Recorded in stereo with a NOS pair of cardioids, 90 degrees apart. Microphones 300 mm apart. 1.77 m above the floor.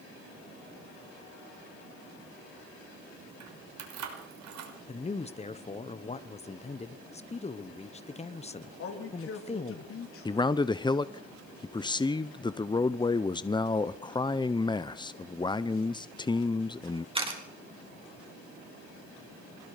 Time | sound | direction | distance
3.4 | keys jangling | 70° right | 6 m
4.9 | a man speaking | 20° left | 1.4 m
8.8 | a man speaking | 50° left | 4 m
10.2 | a man speaking | 15° left | 0.8 m
17.1 | a camera shutter | 20° right | 4.5 m